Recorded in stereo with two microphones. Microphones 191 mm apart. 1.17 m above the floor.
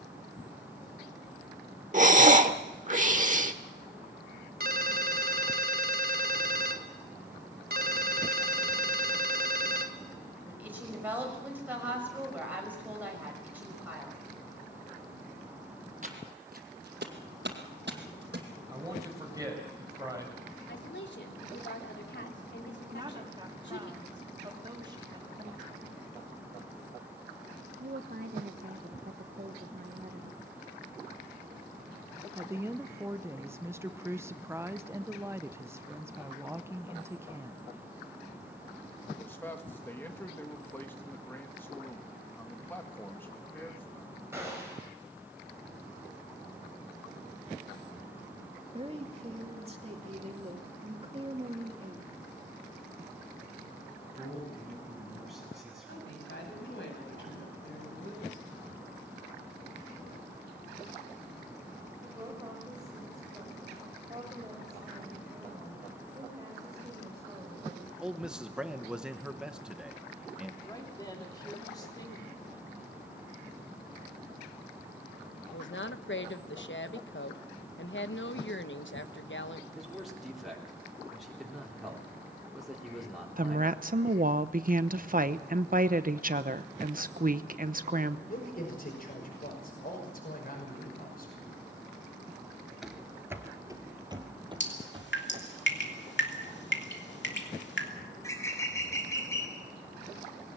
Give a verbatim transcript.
Developed, went to the hospital where I was told I had two piles. I want to forget, Friday. Isolation with our other cats and this is not a should You will find an example at the close of my letter. At the end of four days, Mister Prue surprised and delighted his friends by walking into camp. As fast as they entered, they were placed in the grand saloon on the platforms prepared for them. Very clear and stately they look in clear morning air. Gold even more successfully added flavor to their goods. The broke off the seats covered, all the legs on the ground, and passes the slowly. Old Missus Brand was in her best today, and right then a curious thing happened. I was not afraid of the shabby coat, and had no yearnings after gallant. His worst defect, which he could not help, was that he was not. The rats on the wall began to fight and bite at each other, and squeak and scramble. They began to take charge at once of all that's going on in the house.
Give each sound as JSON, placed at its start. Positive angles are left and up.
{"t": 1.9, "sound": "breathing", "side_deg": -40, "distance_m": 1.1}
{"t": 4.6, "sound": "a ringtone", "side_deg": -55, "distance_m": 1.6}
{"t": 10.5, "sound": "a woman speaking", "side_deg": -10, "distance_m": 6.0}
{"t": 16.0, "sound": "footsteps", "side_deg": -40, "distance_m": 2.5}
{"t": 18.7, "sound": "a man speaking", "side_deg": -15, "distance_m": 5.5}
{"t": 20.7, "sound": "a woman speaking", "side_deg": 65, "distance_m": 3.0}
{"t": 22.9, "sound": "a woman speaking", "side_deg": -25, "distance_m": 3.0}
{"t": 27.8, "sound": "a woman speaking", "side_deg": -50, "distance_m": 0.9}
{"t": 32.4, "sound": "a woman speaking", "side_deg": -15, "distance_m": 0.8}
{"t": 39.2, "sound": "a man speaking", "side_deg": 10, "distance_m": 1.8}
{"t": 44.3, "sound": "a gunshot", "side_deg": -15, "distance_m": 7.0}
{"t": 48.7, "sound": "a woman speaking", "side_deg": -35, "distance_m": 2.5}
{"t": 54.1, "sound": "a man speaking", "side_deg": 0, "distance_m": 8.5}
{"t": 55.9, "sound": "a woman speaking", "side_deg": 80, "distance_m": 7.5}
{"t": 62.0, "sound": "a woman speaking", "side_deg": -20, "distance_m": 4.5}
{"t": 68.0, "sound": "a man speaking", "side_deg": -5, "distance_m": 1.0}
{"t": 70.6, "sound": "a woman speaking", "side_deg": 20, "distance_m": 3.5}
{"t": 75.5, "sound": "a woman speaking", "side_deg": 75, "distance_m": 1.0}
{"t": 79.8, "sound": "a man speaking", "side_deg": 0, "distance_m": 3.5}
{"t": 83.4, "sound": "a woman speaking", "side_deg": -45, "distance_m": 0.8}
{"t": 88.3, "sound": "a man speaking", "side_deg": 50, "distance_m": 6.0}
{"t": 92.8, "sound": "running footsteps", "side_deg": 0, "distance_m": 1.1}
{"t": 94.6, "sound": "dripping", "side_deg": 70, "distance_m": 2.5}
{"t": 98.1, "sound": "a bird", "side_deg": 15, "distance_m": 4.0}